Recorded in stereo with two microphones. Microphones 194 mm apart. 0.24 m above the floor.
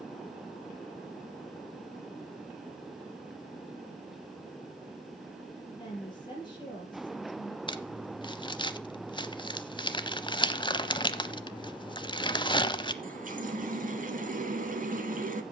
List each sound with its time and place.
5.7 s a woman speaking: 25° left (ahead or behind), 6 m
7.7 s crumpling: 25° left (ahead or behind), 0.6 m
13.0 s a running tap: 45° right (ahead or behind), 1.2 m